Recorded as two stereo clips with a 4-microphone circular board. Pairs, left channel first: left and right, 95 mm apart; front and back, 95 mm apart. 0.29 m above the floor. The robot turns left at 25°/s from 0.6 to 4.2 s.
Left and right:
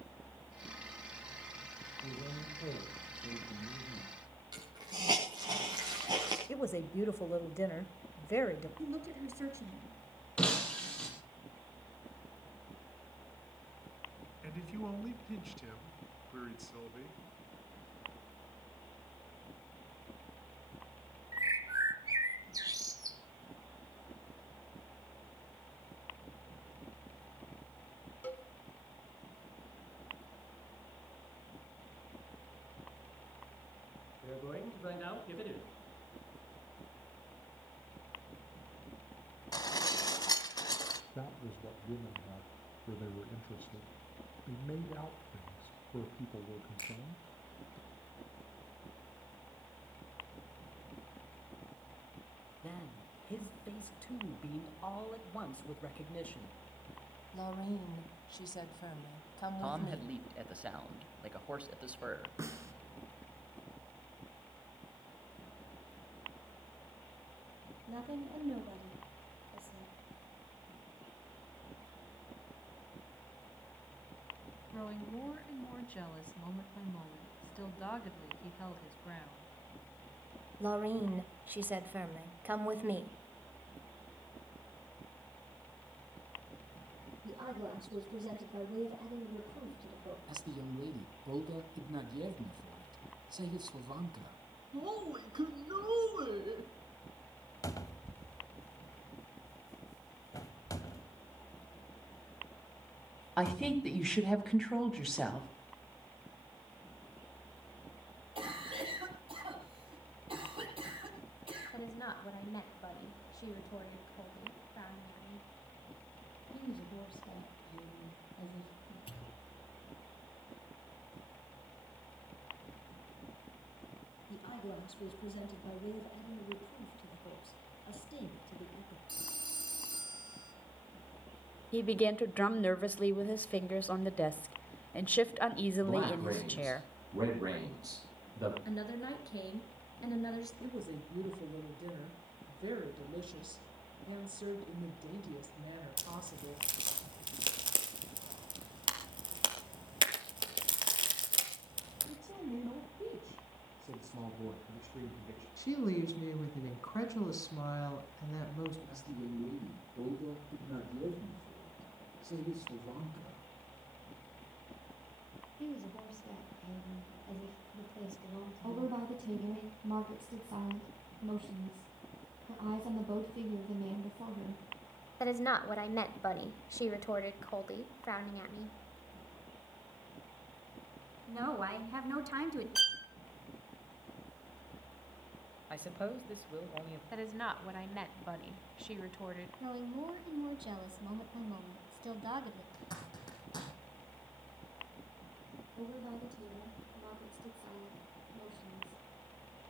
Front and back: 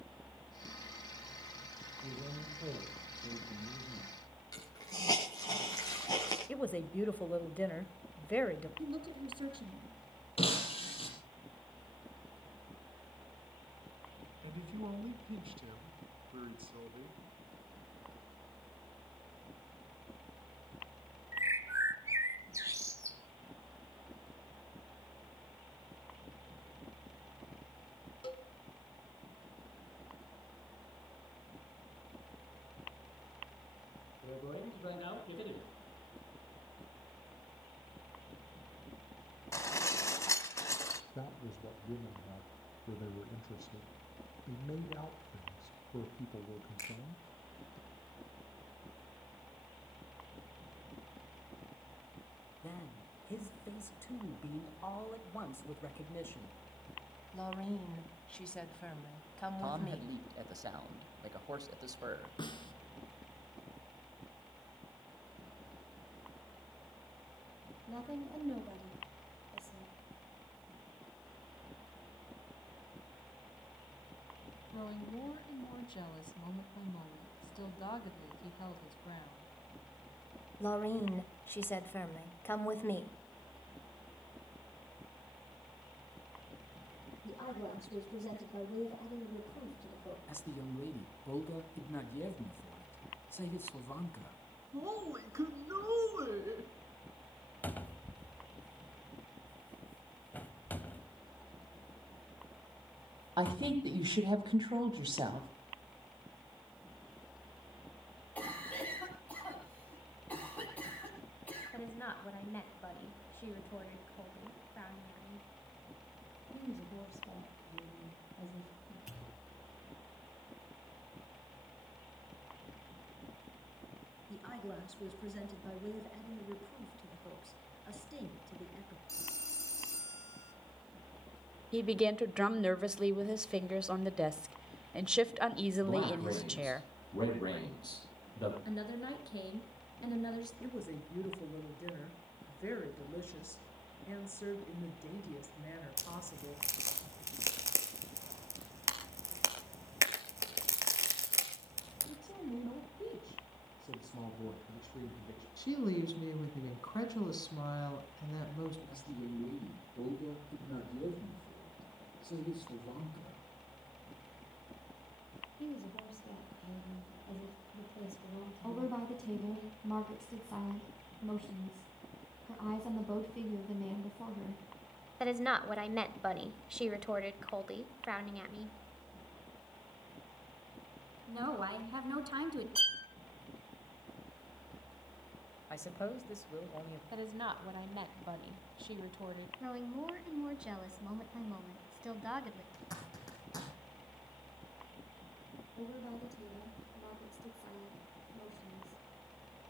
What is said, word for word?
It was a beautiful little dinner. Very good. Look at her searching. And if you only pinched him, queried Sylvie. We're going to find out if it is. That was what women had, where they were interested. They made out things where people were concerned. Then, his face too beamed all at once with recognition. Laureen, she said firmly, come with Tom me. Tom had leaped at the sound, like a horse at the spur. Nothing and nobody, I said. Growing more and more jealous moment by moment, still doggedly he held his ground. Laureen, she said firmly, come with me. The eyeglass was presented by way of adding reproof to the book. Ask the young lady, Olga Ignatyevna, for it. Say it's Slovanka. Holy cannoli! I think that you should have controlled yourself. That is not what I meant, buddy, she retorted coldly, frowning at him. Use a doorstep, as if... The eyeglass was presented by way of adding a reproof to the hopes, a sting to the echo. He began to drum nervously with his fingers on the desk and shift uneasily Black in his rains. chair. Red rains. The another night came, and another... It was a beautiful little dinner, very delicious, and served in the daintiest manner possible. It's only an old peach, said the small boy with extreme conviction. She leaves me with an incredulous smile and that most... That's the young lady, Olga Ignatyevna. Say it's Slovanka. He was a horse that as if the place belonged to him. Over by the table, Margaret stood silent, motionless, her eyes on the bowed figure of the man before her. That is not what I meant, Bunny, she retorted coldly, frowning at me. No, I have no time to... I suppose this will only... That is not what I meant, Bunny, she retorted, growing more and more jealous moment by moment, still doggedly. Over by the table, Margaret stood silent, motionless,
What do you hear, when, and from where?
2.0 s a man speaking: 125° left, 4.5 m; by 4.2 s 75° left, 4.5 m
4.5 s a hiss: 50° right, 9.5 m
6.5 s a woman speaking: 60° left, 1.2 m
8.8 s a woman speaking: 150° right, 4.5 m
10.4 s breaking glass: 10° left, 5.5 m
14.4 s a man speaking: straight behind, 2.5 m
21.3 s a bird: 130° right, 1.4 m
28.2 s a cowbell: 20° left, 1.3 m
34.2 s a man speaking: 15° left, 3 m
39.5 s dishes clattering: 55° left, 1.5 m
41.1 s a man speaking: 25° left, 1.3 m
46.8 s a finger snap: 55° left, 9.5 m
52.6 s a man speaking: 30° left, 1.5 m
57.3 s a woman speaking: 75° left, 1.5 m
59.6 s a man speaking: 160° right, 1.3 m
62.4 s a snare drum: 35° right, 2 m
67.9 s a woman speaking: 85° right, 7.5 m
74.7 s a woman speaking: 15° left, 1.8 m
80.6 s a woman speaking: 40° right, 1.6 m
87.2 s a woman speaking: 60° right, 9.5 m
90.3 s a man speaking: 60° right, 2 m
94.7 s a woman speaking: 120° right, 3 m
97.6 s a cupboard door: 65° left, 1.4 m
103.4 s a woman speaking: straight behind, 2 m
108.3 s a cough: 75° right, 9 m
111.7 s a woman speaking: 60° left, 1.8 m
116.5 s a woman speaking: 55° left, 8.5 m
119.1 s a pop: 95° left, 4 m
124.3 s a woman speaking: 85° left, 5 m
129.1 s a phone ringing: 55° right, 3.5 m
131.7 s a woman speaking: 120° left, 0.9 m
135.8 s a man speaking: 40° right, 9 m
138.7 s a woman speaking: 45° left, 4 m
140.6 s a woman speaking: 65° right, 3.5 m
146.0 s a crack: 120° right, 2.5 m
152.1 s a man speaking: 40° right, 2.5 m
155.6 s a woman speaking: 40° left, 2.5 m
158.9 s a man speaking: 40° right, 9.5 m
165.6 s a woman speaking: 10° left, 6 m
168.6 s a woman speaking: 85° right, 3 m
175.2 s a woman speaking: 105° left, 1.5 m
181.3 s a woman speaking: 140° right, 3.5 m
182.8 s a violin: 175° right, 3 m
185.7 s a man speaking: 30° right, 1.7 m
187.1 s a woman speaking: 170° right, 1.6 m
189.6 s a woman speaking: 100° right, 1.9 m
192.7 s a zipper: 50° left, 6 m
195.8 s a woman speaking: 50° right, 4.5 m